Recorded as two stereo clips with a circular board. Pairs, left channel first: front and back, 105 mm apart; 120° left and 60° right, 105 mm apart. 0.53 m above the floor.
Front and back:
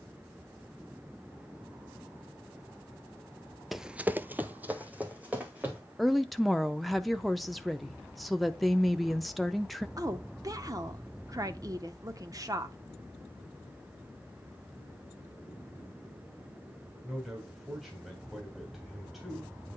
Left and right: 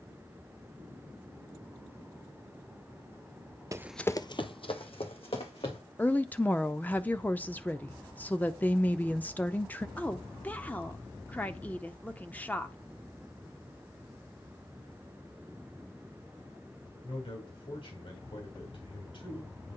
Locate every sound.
3.7 s running footsteps: 90° right, 0.6 m; by 5.8 s 105° left, 3 m
6.0 s a woman speaking: 90° left, 0.6 m
10.0 s a woman speaking: straight behind, 0.9 m
16.9 s a man speaking: 95° left, 2.5 m